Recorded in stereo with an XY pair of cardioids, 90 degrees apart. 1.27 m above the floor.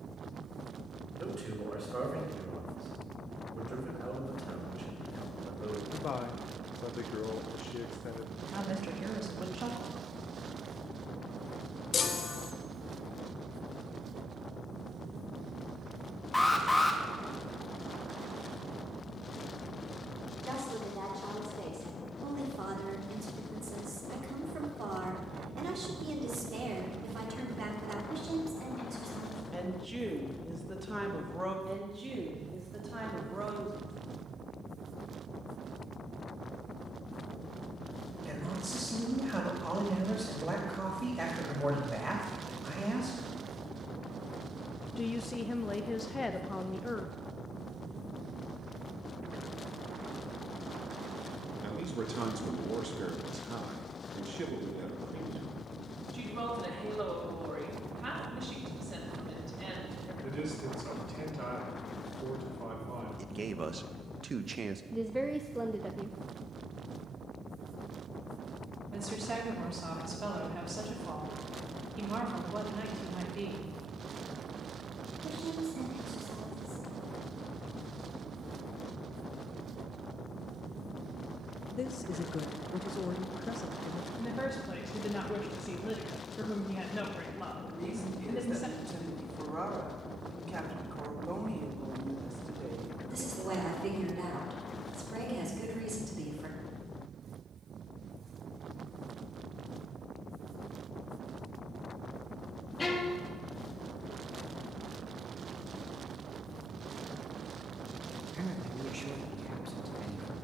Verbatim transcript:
You two are starving humans. We're driven out of the town and should become the road. Goodbye, said the girl as she extended. Now Mister Harris would chuckle. Just look at that child's face. Holy Father, answered the princess, I come from far, and I should be in despair if I turned back without wishes and exercise. And June is the time of rose. And June is the time of roses. And Aunt Cecilia how the polyamours and black coffee after the morning bath? I asked. Do you see him lay his head upon the earth? Now these were times when the war spirit was high, and chivalry had a premium. She dwelt in a halo of glory, half wishing to descend from it, and the distance of ten times, four to five miles. It gave us two chances. It is very splendid of you. When Sir Sagamore saw his fellow have such a fall, he marveled what knight he might be. Wishes and exercises. This is a good which is already present in it. In the first place, he did not wish to see Lydia, for whom he had no great love. The reason is that Lieutenant Ferrara and Captain Corboni will be with us today. This is the way I figured it out. Sprague has good reason to be afraid. Apparently reassuring the absence of any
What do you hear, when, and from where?
1.2 s a man speaking: 35° right, 4.5 m
5.9 s a man speaking: 65° left, 0.6 m
8.4 s a woman speaking: 55° right, 2 m
11.9 s a chime: 60° left, 0.7 m
16.3 s an alarm: 20° left, 1.5 m
20.4 s a woman speaking: 40° right, 3 m
22.2 s a woman speaking: 55° right, 2.5 m
28.1 s a woman speaking: 60° right, 6 m
29.5 s a woman speaking: 5° right, 2 m
31.7 s a woman speaking: 25° right, 3 m
38.2 s a man speaking: 10° right, 3 m
45.0 s a woman speaking: 30° left, 0.6 m
51.6 s a man speaking: 50° right, 2.0 m
56.1 s a woman speaking: 40° right, 3 m
60.2 s a man speaking: 50° right, 4 m
63.2 s a man speaking: 35° right, 0.9 m
64.9 s a woman speaking: straight ahead, 0.6 m
68.9 s a woman speaking: 40° right, 3 m
75.2 s a woman speaking: 70° right, 2.5 m
81.7 s a woman speaking: 55° left, 0.7 m
84.2 s a woman speaking: 15° left, 1.4 m
87.7 s a woman speaking: 15° right, 3 m
93.1 s a woman speaking: 45° right, 4.5 m
102.8 s a violin: 30° left, 1.6 m
108.3 s a man speaking: 15° right, 1.6 m